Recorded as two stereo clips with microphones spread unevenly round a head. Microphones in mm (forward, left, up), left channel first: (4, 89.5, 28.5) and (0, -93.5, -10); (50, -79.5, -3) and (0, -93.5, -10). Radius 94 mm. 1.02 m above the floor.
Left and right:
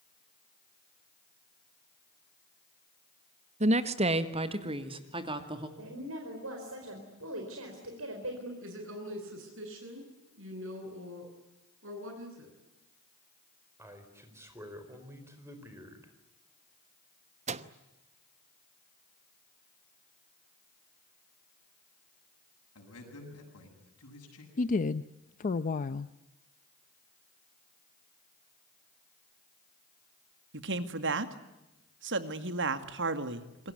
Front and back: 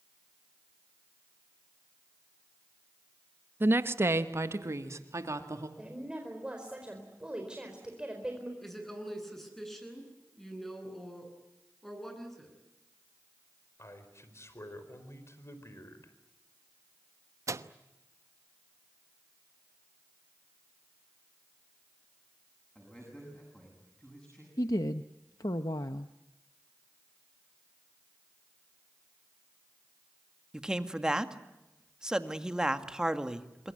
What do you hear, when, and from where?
3.6 s a woman speaking: 130° right, 1.2 m; by 5.7 s 155° right, 2.5 m
5.8 s a woman speaking: 90° right, 4.5 m
8.6 s a woman speaking: 70° right, 9.5 m
13.8 s a man speaking: 15° right, 4.5 m
17.5 s a microwave: 145° right, 0.9 m
22.8 s a man speaking: 100° left, 7.5 m
24.6 s a woman speaking: 35° left, 0.7 m
30.5 s a man speaking: 90° right, 2 m